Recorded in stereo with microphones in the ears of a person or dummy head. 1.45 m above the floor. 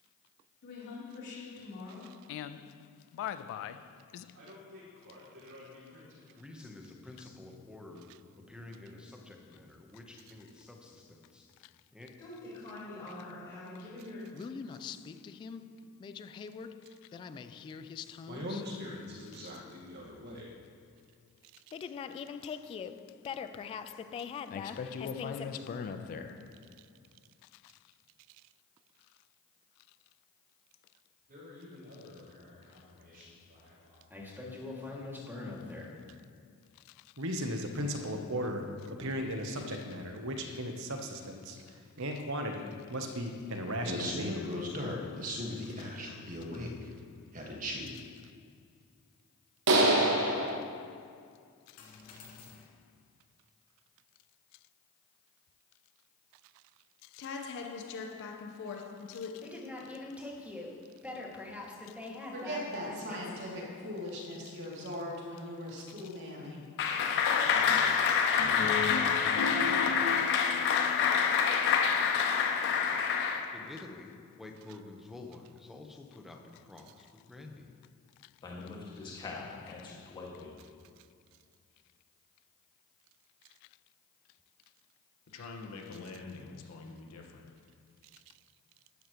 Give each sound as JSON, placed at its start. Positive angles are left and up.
{"t": 0.6, "sound": "a woman speaking", "side_deg": 55, "distance_m": 4.0}
{"t": 2.3, "sound": "a man speaking", "side_deg": 65, "distance_m": 0.7}
{"t": 4.3, "sound": "a man speaking", "side_deg": -60, "distance_m": 3.0}
{"t": 6.3, "sound": "a man speaking", "side_deg": -5, "distance_m": 1.2}
{"t": 12.2, "sound": "a woman speaking", "side_deg": 20, "distance_m": 5.0}
{"t": 14.3, "sound": "a man speaking", "side_deg": 25, "distance_m": 0.6}
{"t": 18.3, "sound": "a man speaking", "side_deg": -50, "distance_m": 2.0}
{"t": 21.7, "sound": "a woman speaking", "side_deg": 30, "distance_m": 0.8}
{"t": 24.5, "sound": "a man speaking", "side_deg": 45, "distance_m": 0.8}
{"t": 31.3, "sound": "a man speaking", "side_deg": -45, "distance_m": 4.5}
{"t": 34.1, "sound": "a man speaking", "side_deg": -15, "distance_m": 2.5}
{"t": 37.2, "sound": "a man speaking", "side_deg": -65, "distance_m": 1.1}
{"t": 43.8, "sound": "a man speaking", "side_deg": -45, "distance_m": 1.9}
{"t": 49.7, "sound": "a clap", "side_deg": -75, "distance_m": 1.1}
{"t": 51.8, "sound": "a dropped coin", "side_deg": 35, "distance_m": 1.8}
{"t": 57.2, "sound": "a woman speaking", "side_deg": 60, "distance_m": 1.2}
{"t": 59.4, "sound": "a woman speaking", "side_deg": -10, "distance_m": 2.5}
{"t": 62.3, "sound": "a woman speaking", "side_deg": -60, "distance_m": 3.0}
{"t": 66.8, "sound": "a clap", "side_deg": 60, "distance_m": 1.3}
{"t": 73.5, "sound": "a man speaking", "side_deg": 0, "distance_m": 1.2}
{"t": 78.4, "sound": "a man speaking", "side_deg": 25, "distance_m": 2.0}
{"t": 85.3, "sound": "a man speaking", "side_deg": 70, "distance_m": 1.6}